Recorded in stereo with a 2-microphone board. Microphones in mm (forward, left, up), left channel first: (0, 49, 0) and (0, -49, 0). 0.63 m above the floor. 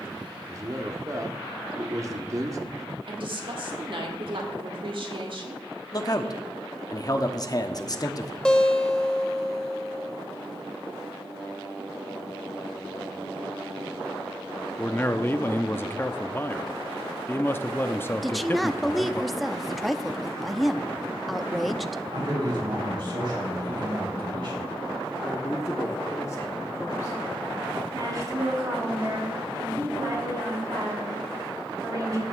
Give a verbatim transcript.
As a matter of fact, it was the daisy. And disgust the night with lack of appreciation. Look out! And he held up his hands instinctively. Ordinarily, Elaine was a careful buyer. He must have let himself Did she not believe herself trifled with by him? Outraged? There was more social and economic condition. I moved to go with his hand, of course. As to the column, he lied on the arranging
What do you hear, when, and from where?
0.5 s a man speaking: 35° right (ahead or behind), 1.2 m
3.1 s a woman speaking: 60° right (ahead or behind), 2.0 m
5.9 s a man speaking: 40° left (ahead or behind), 1.0 m
8.4 s a guitar: 10° left (ahead or behind), 0.8 m
14.8 s a man speaking: 25° left (ahead or behind), 0.6 m
18.2 s a woman speaking: centre (ahead or behind), 0.5 m
22.1 s a man speaking: 55° right (ahead or behind), 4.5 m
25.2 s a man speaking: 30° left (ahead or behind), 1.2 m
27.9 s a woman speaking: 40° right (ahead or behind), 5 m